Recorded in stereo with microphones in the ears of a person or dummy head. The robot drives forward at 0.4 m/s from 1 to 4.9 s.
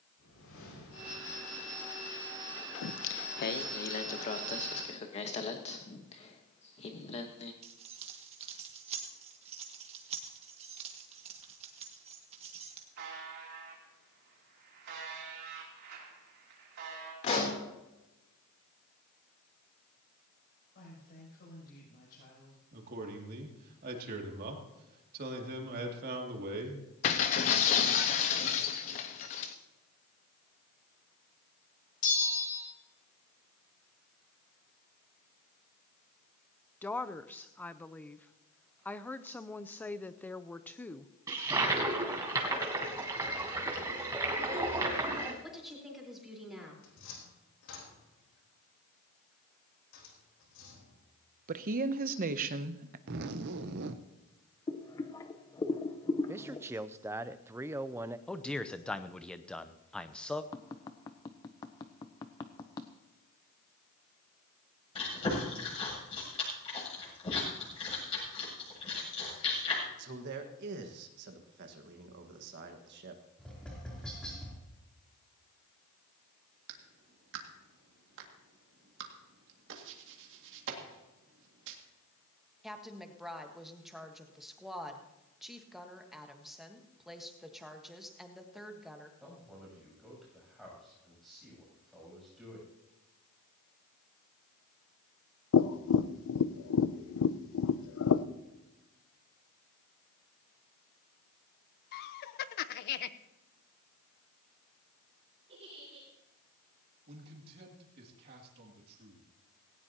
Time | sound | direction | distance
0.2 | a whoosh | 80° left | 5.5 m
2.8 | singing | 70° left (ahead or behind) | 0.7 m
7.6 | keys jangling | 35° right (ahead or behind) | 1.7 m
13.0 | a buzzer | 65° right (ahead or behind) | 3 m
17.2 | a pop | 35° left (ahead or behind) | 3 m
20.8 | a woman speaking | 55° left (ahead or behind) | 7 m
22.7 | a man speaking | 55° right (ahead or behind) | 2.5 m
27.0 | breaking glass | 40° left (ahead or behind) | 1.1 m
32.0 | a bell | 40° left (ahead or behind) | 1.9 m
36.8 | a woman speaking | 10° left (ahead or behind) | 0.5 m
41.3 | a toilet flushing | 20° right (ahead or behind) | 2 m
45.4 | a woman speaking | centre (ahead or behind) | 4 m
46.8 | a cupboard door | 70° left (ahead or behind) | 3.5 m
51.5 | a woman speaking | 45° right (ahead or behind) | 0.8 m
53.1 | a zipper | 50° right (ahead or behind) | 0.8 m
54.7 | boiling | 15° left (ahead or behind) | 0.8 m
56.3 | a man speaking | 15° right (ahead or behind) | 0.6 m
58.3 | a man speaking | 5° left (ahead or behind) | 0.7 m
60.5 | tapping | 15° left (ahead or behind) | 0.6 m
65.0 | chewing | 30° left (ahead or behind) | 8 m
70.0 | a man speaking | 60° right (ahead or behind) | 1.6 m
73.4 | tapping | centre (ahead or behind) | 3 m
76.7 | a clap | 65° right (ahead or behind) | 2 m
82.6 | a woman speaking | centre (ahead or behind) | 1.4 m
89.2 | a man speaking | 5° right (ahead or behind) | 8.5 m
95.5 | tapping | 75° left (ahead or behind) | 0.6 m
101.9 | laughter | 60° left (ahead or behind) | 0.9 m
105.5 | a giggle | 35° right (ahead or behind) | 7.5 m
107.1 | a man speaking | 55° right (ahead or behind) | 2.5 m